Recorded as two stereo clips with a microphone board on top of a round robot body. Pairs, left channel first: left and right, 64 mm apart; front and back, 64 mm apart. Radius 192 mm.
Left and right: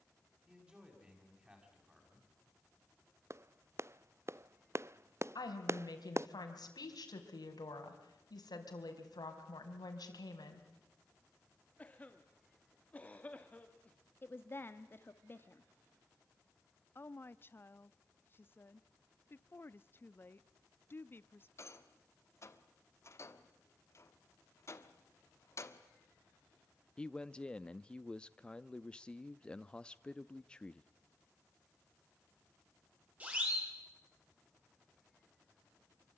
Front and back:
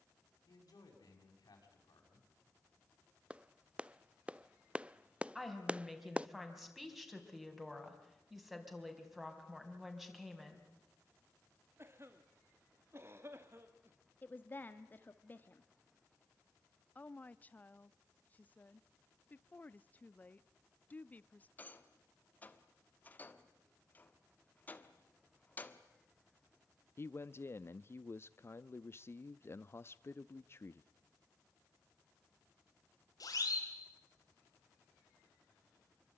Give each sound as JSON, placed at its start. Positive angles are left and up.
{"t": 0.5, "sound": "a man speaking", "azimuth_deg": -15, "distance_m": 6.0}
{"t": 3.3, "sound": "a clap", "azimuth_deg": -115, "distance_m": 0.6}
{"t": 5.3, "sound": "a woman speaking", "azimuth_deg": 95, "distance_m": 4.5}
{"t": 11.8, "sound": "a cough", "azimuth_deg": 150, "distance_m": 1.9}
{"t": 14.2, "sound": "a woman speaking", "azimuth_deg": 50, "distance_m": 1.4}
{"t": 16.9, "sound": "a woman speaking", "azimuth_deg": 55, "distance_m": 0.9}
{"t": 21.6, "sound": "a rattle", "azimuth_deg": 60, "distance_m": 1.7}
{"t": 27.0, "sound": "a man speaking", "azimuth_deg": 25, "distance_m": 0.8}
{"t": 33.2, "sound": "a siren", "azimuth_deg": -20, "distance_m": 5.0}